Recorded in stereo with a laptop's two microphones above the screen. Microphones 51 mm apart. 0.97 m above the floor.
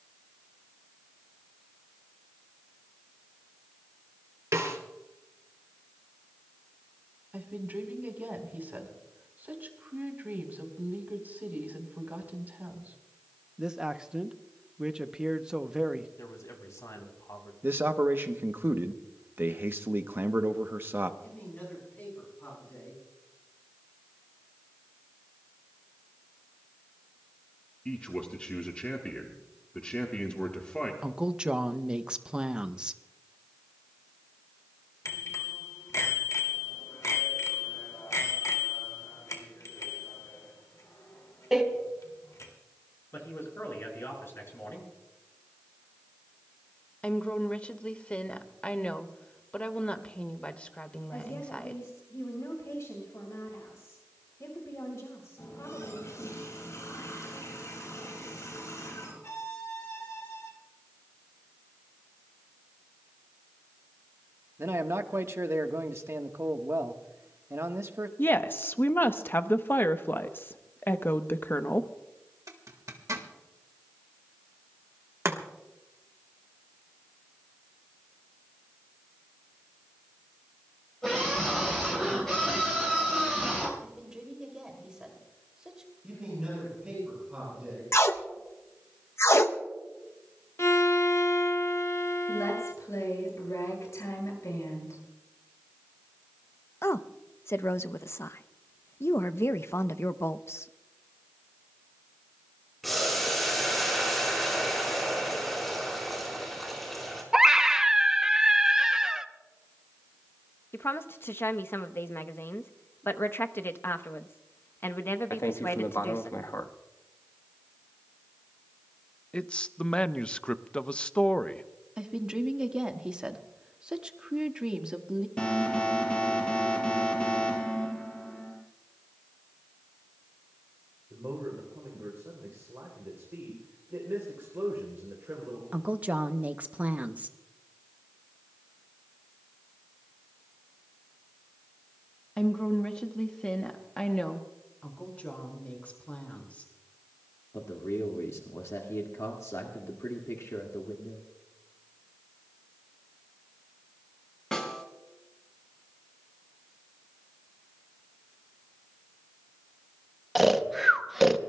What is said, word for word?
I've been dreaming again, he said. Such queer dreams of beleaguered cities and forgotten towns. This accident, which appeared so very... There was every sign of poverty. This operation concluded, they hastily clambered over her sob. Give me another paper, Papa Day. Each was to choose a champion. The champions were to fight. Uncle John makes plans. But he was early at the office next morning. I'm grown wretchedly thin, I know, but I will not pain you by describing my anxiety. As yet, at least, he was no patient for a madhouse. It would be unjust, probably. Then I am not quite sure they are going to stand the cold well. And on this first... Yes, we must have the fireflies, echoed the colonel. Let's play Ragtime Band. Oh, said Rosa with a sigh. You are very fond of your bulbs. You promised to show me some of these magazines, but retracted it afterwards, and would never be persuaded to do so. I thank you from the bottom of my heart. It's the manuscript of a story. I've been dreaming again, he said. Such queer dreams of ble- The motor of the Hummingbird suddenly slackened its speed. It missed explosions in the trim little... Uncle John makes plans. I'm grown wretchedly thin, I know. Uncle John makes plans. But the real reason was that he had caught sight of the pretty picture at the window.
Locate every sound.
4.5 s a snare drum: 80° right, 3 m
7.3 s a woman speaking: 35° right (ahead or behind), 3.5 m
13.6 s a man speaking: 15° right (ahead or behind), 0.6 m
16.2 s a man speaking: 75° left (ahead or behind), 3.5 m
17.6 s a man speaking: 40° right (ahead or behind), 0.8 m
21.2 s a man speaking: 35° left (ahead or behind), 7.5 m
27.9 s a man speaking: 20° left (ahead or behind), 1.2 m
31.0 s a woman speaking: 15° right (ahead or behind), 0.5 m
35.0 s a bicycle bell: 75° left (ahead or behind), 2.5 m
41.5 s a door slam: 5° right (ahead or behind), 4.5 m
43.1 s a man speaking: 45° left (ahead or behind), 7 m
47.0 s a woman speaking: 20° left (ahead or behind), 1.3 m
51.1 s a woman speaking: 75° left (ahead or behind), 3 m
55.4 s a running tap: 75° left (ahead or behind), 7 m
59.2 s a violin: 65° left (ahead or behind), 3.5 m
64.6 s a man speaking: 55° right (ahead or behind), 1.1 m
68.2 s a woman speaking: 40° left (ahead or behind), 0.8 m
72.5 s a zipper: 80° right, 1.7 m
75.2 s chopping: 55° right (ahead or behind), 1.2 m
81.0 s a scream: 10° left (ahead or behind), 5 m
83.8 s a woman speaking: 15° right (ahead or behind), 2.5 m
86.0 s a man speaking: 15° right (ahead or behind), 9 m
87.9 s tape being pulled: 55° left (ahead or behind), 0.7 m
90.6 s a violin: 60° left (ahead or behind), 0.7 m
92.3 s a woman speaking: 65° left (ahead or behind), 9.5 m
96.8 s a woman speaking: 55° left (ahead or behind), 0.6 m
102.8 s boiling: 5° left (ahead or behind), 4 m
107.3 s a scream: 10° right (ahead or behind), 0.7 m
110.7 s a woman speaking: 45° left (ahead or behind), 0.8 m
115.3 s a man speaking: 60° left (ahead or behind), 1.1 m
119.3 s a man speaking: 20° left (ahead or behind), 0.6 m
122.0 s a woman speaking: 20° right (ahead or behind), 1.4 m
125.4 s an alarm: 20° left (ahead or behind), 4 m
131.1 s a man speaking: 50° right (ahead or behind), 3 m
135.7 s a woman speaking: 30° right (ahead or behind), 0.6 m
142.4 s a woman speaking: 20° left (ahead or behind), 0.7 m
144.8 s a woman speaking: 25° left (ahead or behind), 4.5 m
147.5 s a man speaking: 65° left (ahead or behind), 1.8 m
154.5 s a snare drum: 10° left (ahead or behind), 4 m
160.3 s snoring: 5° right (ahead or behind), 0.6 m